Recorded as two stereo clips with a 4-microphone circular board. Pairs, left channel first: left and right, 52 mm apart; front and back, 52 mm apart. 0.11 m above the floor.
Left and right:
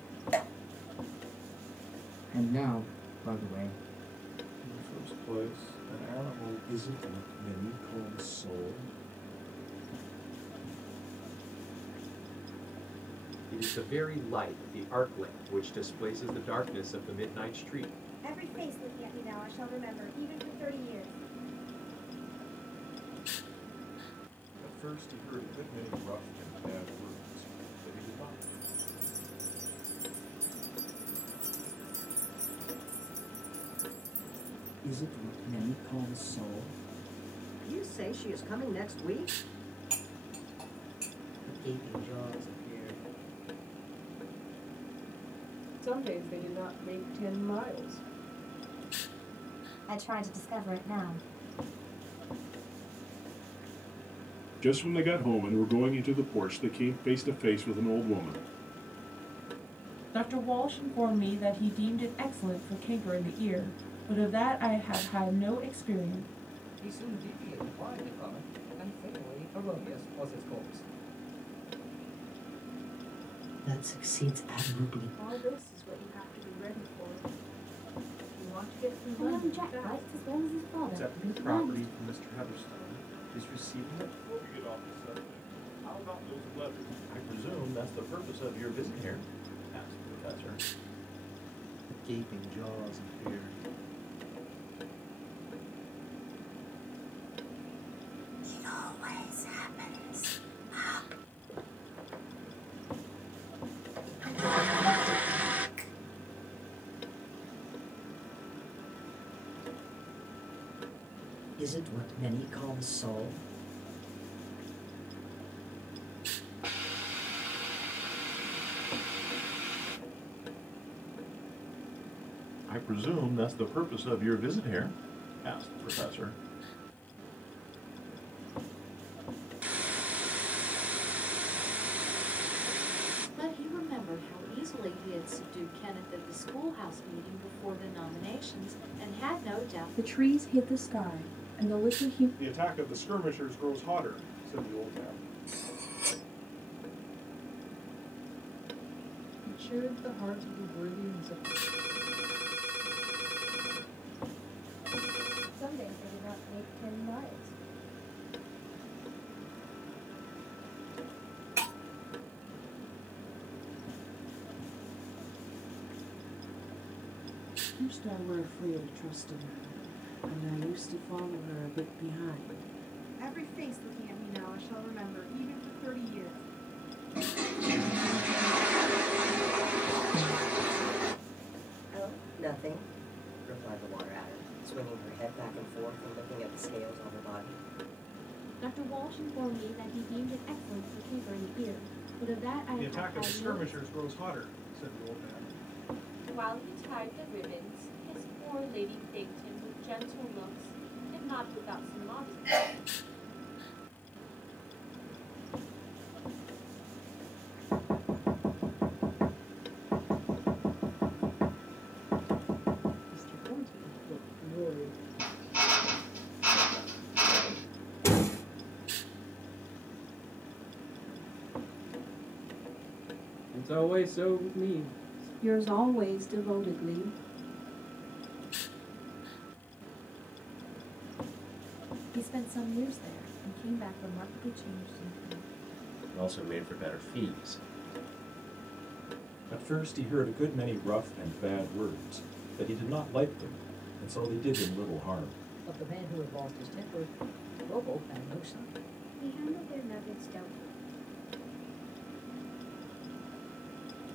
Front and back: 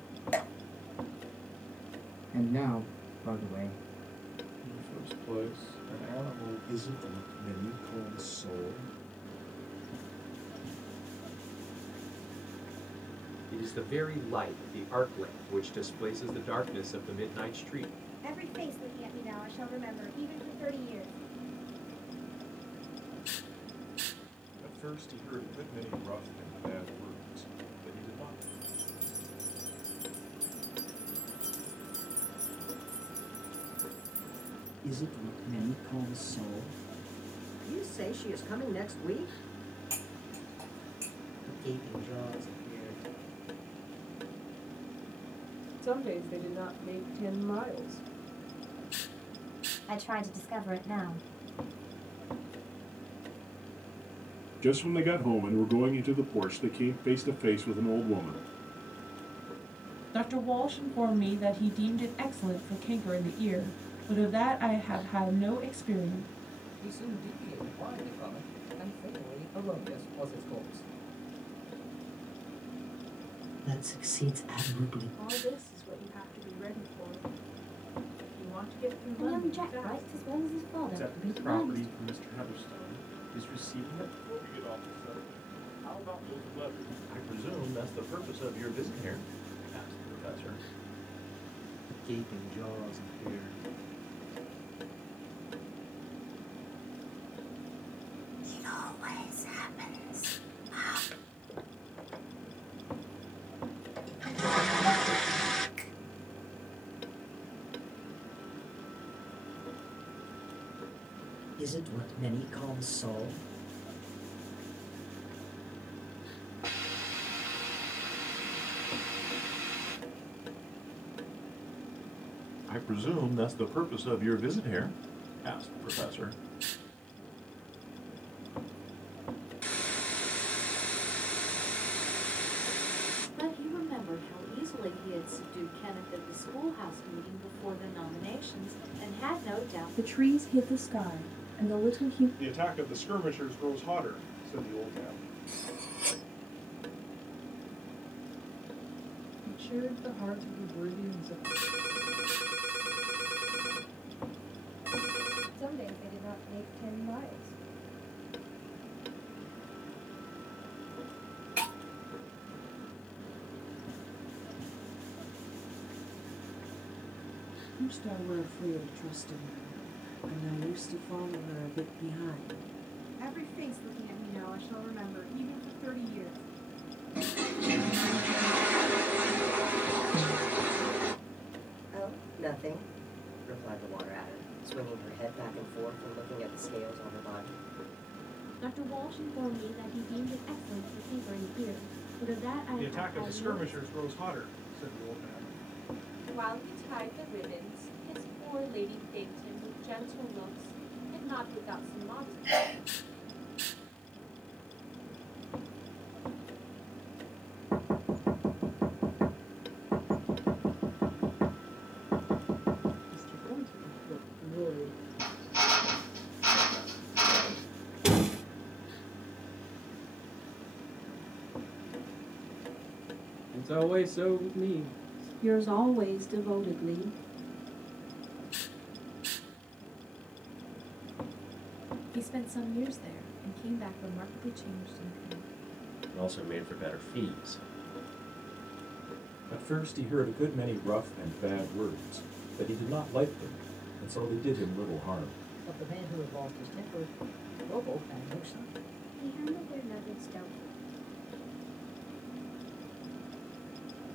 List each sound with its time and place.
0.3 s dripping: 45° left, 0.5 m
2.3 s a man speaking: 30° left, 1.9 m
4.6 s a man speaking: 120° right, 2.5 m
6.7 s a man speaking: 100° right, 2.5 m
13.5 s a man speaking: 65° left, 1.5 m
18.2 s a woman speaking: 125° right, 2.5 m
24.6 s a man speaking: 105° right, 1.4 m
28.4 s keys jangling: 100° right, 1.9 m
34.8 s a man speaking: 80° left, 1.5 m
37.6 s a man speaking: 50° left, 1.1 m
39.9 s cutlery clinking: 165° right, 1.8 m
41.5 s a man speaking: 70° left, 1.5 m
45.8 s a woman speaking: 155° right, 2 m
49.9 s a woman speaking: 115° right, 2.5 m
54.6 s a man speaking: straight behind, 1.7 m
60.1 s a woman speaking: 75° left, 1.4 m
66.8 s a man speaking: 160° right, 2 m
73.7 s a woman speaking: 125° left, 1.6 m
75.2 s a woman speaking: 60° left, 1.4 m
79.2 s a woman speaking: 110° right, 1.6 m
81.0 s a man speaking: 140° right, 1.5 m
84.1 s a man speaking: 15° left, 1.3 m
87.1 s a man speaking: 120° left, 1.5 m
91.9 s a man speaking: 30° left, 1.1 m
98.4 s whispering: 135° right, 1.6 m
101.1 s a toilet flushing: 75° right, 0.5 m
105.8 s a finger snap: 100° right, 1.6 m
111.6 s a man speaking: 50° right, 1.1 m
116.6 s a hiss: 155° right, 2 m
122.7 s a man speaking: 75° right, 1.3 m
129.6 s a hiss: 50° right, 0.5 m
133.4 s a woman speaking: 20° left, 1.3 m
140.0 s a woman speaking: 165° left, 1.5 m
142.4 s a man speaking: 120° right, 1.7 m
145.5 s cutlery clinking: 125° right, 1.5 m
149.4 s a woman speaking: 150° right, 1.6 m
151.4 s a ringtone: 140° right, 1.0 m
155.6 s a woman speaking: 125° right, 2.5 m
161.6 s breaking glass: 125° right, 1.8 m
167.8 s a woman speaking: 45° right, 1.4 m
173.2 s a woman speaking: 170° right, 2 m
177.2 s a toilet flushing: 140° right, 1.1 m
180.1 s a snare drum: 155° right, 0.8 m
181.9 s a man speaking: 130° right, 2 m
188.6 s a woman speaking: 125° left, 1.2 m
192.8 s a man speaking: 140° left, 1.4 m
196.3 s a woman speaking: 145° right, 2.5 m
202.4 s a sneeze: 140° right, 2.5 m
207.7 s knocking: 155° right, 2 m
213.1 s a woman speaking: 135° left, 1.2 m
215.2 s a drill: 150° right, 2.5 m
218.0 s a door slam: 105° left, 1.5 m
223.5 s a woman speaking: 120° left, 1.3 m
225.4 s a woman speaking: 135° right, 1.6 m
232.1 s a woman speaking: 100° left, 1.3 m
236.1 s a man speaking: 35° right, 1.1 m
239.5 s a man speaking: 160° right, 1.9 m
245.7 s a man speaking: 165° right, 2 m
249.2 s a woman speaking: 50° left, 1.2 m